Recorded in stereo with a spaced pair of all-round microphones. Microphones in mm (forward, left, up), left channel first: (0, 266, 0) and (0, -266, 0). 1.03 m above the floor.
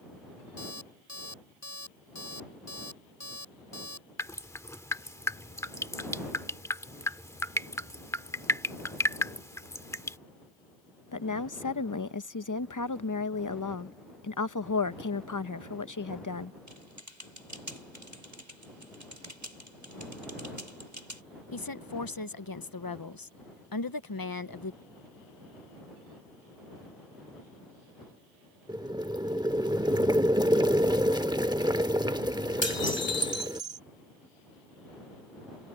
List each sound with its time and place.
0.6 s an alarm clock: 30° left (ahead or behind)
4.2 s dripping: 5° left (ahead or behind)
11.1 s a woman speaking: 35° left (ahead or behind)
16.7 s typing on a keyboard: 30° right (ahead or behind)
21.5 s a woman speaking: 40° left (ahead or behind)
28.7 s boiling: 10° right (ahead or behind)
32.6 s dishes clattering: 55° left (ahead or behind)